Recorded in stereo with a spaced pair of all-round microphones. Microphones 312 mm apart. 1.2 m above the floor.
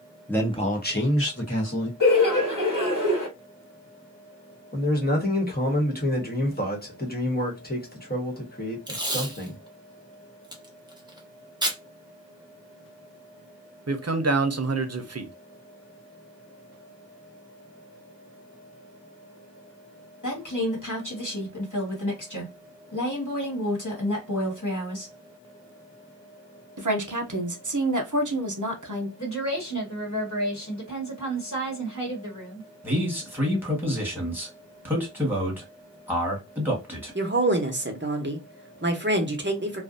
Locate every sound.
0.3 s a man speaking: 5° left (ahead or behind), 0.8 m; by 1.9 s 60° left (ahead or behind), 1.3 m
2.0 s laughter: 80° left, 1.4 m
4.7 s a man speaking: 30° left (ahead or behind), 1.1 m
8.9 s tape being pulled: 15° right (ahead or behind), 0.7 m
13.9 s a man speaking: 55° right (ahead or behind), 0.6 m
20.2 s a woman speaking: 75° left (ahead or behind), 1.5 m
26.8 s a woman speaking: 70° right (ahead or behind), 0.7 m
29.2 s a woman speaking: 60° left (ahead or behind), 1.2 m
32.8 s a man speaking: 5° right (ahead or behind), 1.4 m
37.1 s a woman speaking: 35° right (ahead or behind), 0.7 m